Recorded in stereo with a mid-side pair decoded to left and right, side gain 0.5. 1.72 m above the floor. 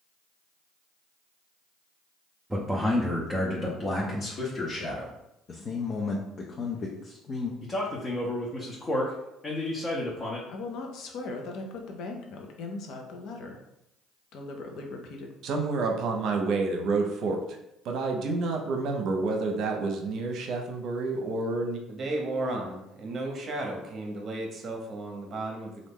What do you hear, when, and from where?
2.5 s a man speaking: 15° right, 0.6 m; by 5.1 s 60° left, 1.5 m
5.5 s a man speaking: 45° left, 0.6 m
7.6 s a man speaking: 30° left, 0.8 m
10.5 s a woman speaking: 65° left, 0.7 m
15.4 s a man speaking: 65° right, 0.6 m
21.9 s a man speaking: 45° right, 0.7 m